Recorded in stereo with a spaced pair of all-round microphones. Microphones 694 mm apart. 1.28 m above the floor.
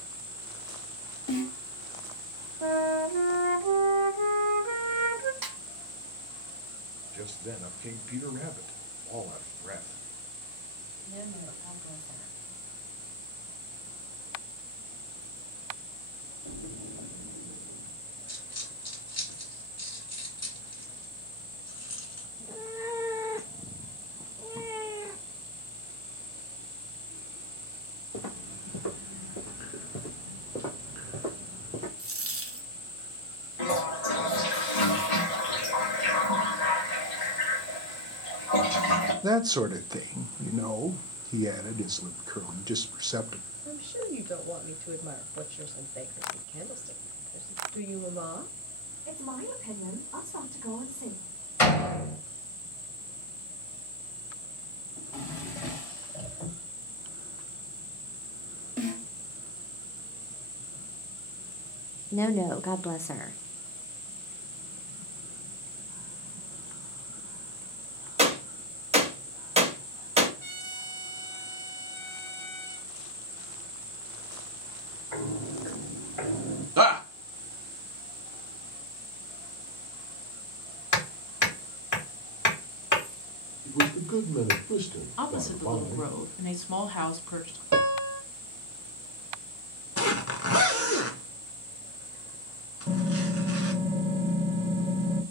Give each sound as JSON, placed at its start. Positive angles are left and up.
{"t": 1.3, "sound": "a snare drum", "side_deg": 25, "distance_m": 2.5}
{"t": 2.6, "sound": "a flute", "side_deg": -45, "distance_m": 0.5}
{"t": 5.4, "sound": "a snare drum", "side_deg": -30, "distance_m": 0.7}
{"t": 7.1, "sound": "a man speaking", "side_deg": -15, "distance_m": 0.8}
{"t": 11.1, "sound": "a woman speaking", "side_deg": 45, "distance_m": 2.0}
{"t": 16.4, "sound": "a splash", "side_deg": 50, "distance_m": 1.3}
{"t": 18.3, "sound": "a dropped coin", "side_deg": 20, "distance_m": 1.1}
{"t": 22.3, "sound": "a cat meowing", "side_deg": -5, "distance_m": 0.5}
{"t": 28.1, "sound": "footsteps", "side_deg": 45, "distance_m": 1.7}
{"t": 32.0, "sound": "a dropped coin", "side_deg": -20, "distance_m": 0.8}
{"t": 33.6, "sound": "a toilet flushing", "side_deg": 65, "distance_m": 1.4}
{"t": 39.2, "sound": "a man speaking", "side_deg": -5, "distance_m": 0.5}
{"t": 43.6, "sound": "a woman speaking", "side_deg": -50, "distance_m": 0.7}
{"t": 49.0, "sound": "a woman speaking", "side_deg": 30, "distance_m": 2.0}
{"t": 51.6, "sound": "a door slam", "side_deg": 55, "distance_m": 1.9}
{"t": 55.0, "sound": "a drawer", "side_deg": 65, "distance_m": 2.0}
{"t": 58.8, "sound": "a snare drum", "side_deg": -10, "distance_m": 1.0}
{"t": 62.1, "sound": "a woman speaking", "side_deg": 5, "distance_m": 0.5}
{"t": 68.2, "sound": "a gunshot", "side_deg": -10, "distance_m": 0.9}
{"t": 70.4, "sound": "a trumpet", "side_deg": 30, "distance_m": 2.5}
{"t": 75.1, "sound": "footsteps", "side_deg": 45, "distance_m": 2.0}
{"t": 76.8, "sound": "a shout", "side_deg": -30, "distance_m": 0.7}
{"t": 80.9, "sound": "hammering", "side_deg": 25, "distance_m": 2.5}
{"t": 83.7, "sound": "a man speaking", "side_deg": 30, "distance_m": 2.0}
{"t": 85.2, "sound": "a woman speaking", "side_deg": 30, "distance_m": 0.9}
{"t": 87.7, "sound": "a piano", "side_deg": -25, "distance_m": 0.8}
{"t": 90.0, "sound": "a zipper", "side_deg": 20, "distance_m": 0.7}
{"t": 92.9, "sound": "typing on a keyboard", "side_deg": -35, "distance_m": 1.2}